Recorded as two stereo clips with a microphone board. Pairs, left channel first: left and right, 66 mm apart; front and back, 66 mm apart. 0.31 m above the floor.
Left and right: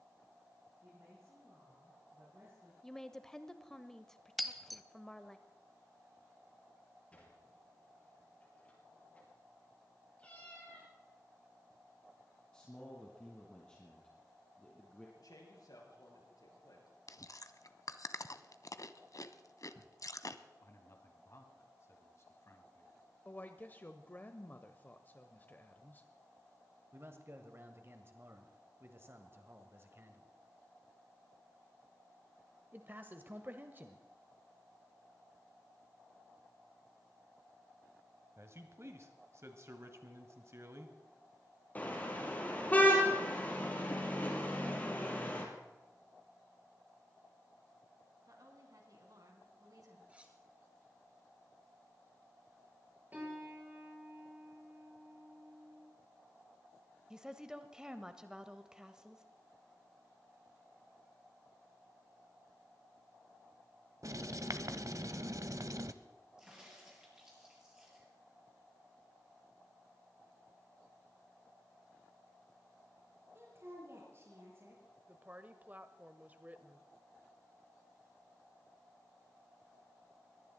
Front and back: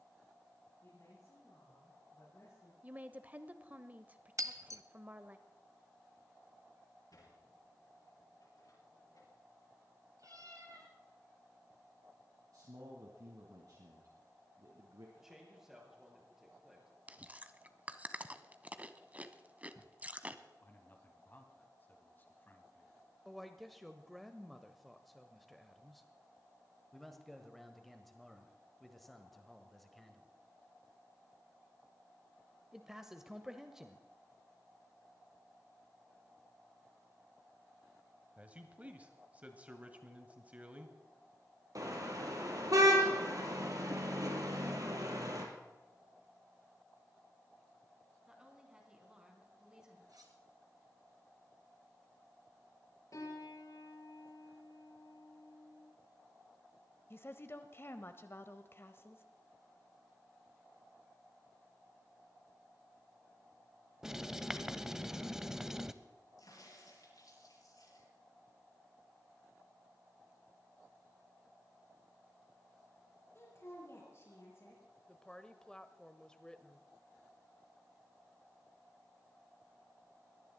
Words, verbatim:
You may depend upon me to protect you from Marlene. Small the theme of my chant. The, the great change yourself is one that takes place. I know nothing about that, said Mister Frankfield. Oh, I guess your grandmother thought so, Mister Adams. We must go the round again tomorrow, with the sun to hold as a candle. It passes comprehension. As you please, said Sir Richmond insincerely. Not only had he alarmed Polizenhurst. He says he don't care much about old castles. The party platform was written.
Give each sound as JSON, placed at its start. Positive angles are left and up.
{"t": 0.8, "sound": "a woman speaking", "azimuth_deg": -45, "distance_m": 8.0}
{"t": 2.8, "sound": "a woman speaking", "azimuth_deg": 160, "distance_m": 0.9}
{"t": 4.4, "sound": "breaking glass", "azimuth_deg": 180, "distance_m": 0.9}
{"t": 7.1, "sound": "a sliding door", "azimuth_deg": 20, "distance_m": 6.0}
{"t": 10.2, "sound": "a cat meowing", "azimuth_deg": 160, "distance_m": 7.5}
{"t": 12.5, "sound": "a man speaking", "azimuth_deg": 165, "distance_m": 2.5}
{"t": 15.2, "sound": "a man speaking", "azimuth_deg": 95, "distance_m": 6.0}
{"t": 17.1, "sound": "chewing", "azimuth_deg": 115, "distance_m": 0.8}
{"t": 20.6, "sound": "a man speaking", "azimuth_deg": 55, "distance_m": 2.5}
{"t": 23.2, "sound": "a woman speaking", "azimuth_deg": 90, "distance_m": 0.9}
{"t": 26.9, "sound": "a man speaking", "azimuth_deg": -85, "distance_m": 1.5}
{"t": 32.7, "sound": "a man speaking", "azimuth_deg": -100, "distance_m": 1.0}
{"t": 38.4, "sound": "a man speaking", "azimuth_deg": -115, "distance_m": 1.6}
{"t": 41.8, "sound": "a car horn", "azimuth_deg": 155, "distance_m": 3.5}
{"t": 48.2, "sound": "a woman speaking", "azimuth_deg": -105, "distance_m": 3.5}
{"t": 50.1, "sound": "cutlery clinking", "azimuth_deg": -160, "distance_m": 2.5}
{"t": 53.1, "sound": "a piano", "azimuth_deg": -25, "distance_m": 7.5}
{"t": 57.1, "sound": "a woman speaking", "azimuth_deg": -15, "distance_m": 1.1}
{"t": 64.0, "sound": "writing", "azimuth_deg": -100, "distance_m": 0.8}
{"t": 66.4, "sound": "a crack", "azimuth_deg": -10, "distance_m": 7.0}
{"t": 73.3, "sound": "a woman speaking", "azimuth_deg": -45, "distance_m": 6.5}
{"t": 75.1, "sound": "a woman speaking", "azimuth_deg": -65, "distance_m": 1.1}